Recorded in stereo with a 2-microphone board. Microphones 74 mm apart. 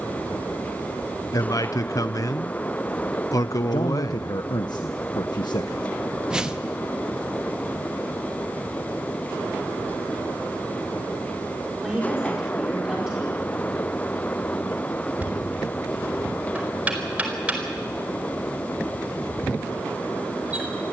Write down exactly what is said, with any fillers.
Am I to come in or go John away? John looked at her earnestly for a few seconds. Wait a sec for your goatee.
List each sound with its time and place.
1.3 s a man speaking: 50° left (ahead or behind), 0.6 m
3.7 s a man speaking: 70° left (ahead or behind), 1.1 m
6.3 s a whoosh: 10° right (ahead or behind), 1.0 m
11.8 s a woman speaking: 10° right (ahead or behind), 4.5 m
15.2 s knocking: 15° right (ahead or behind), 5 m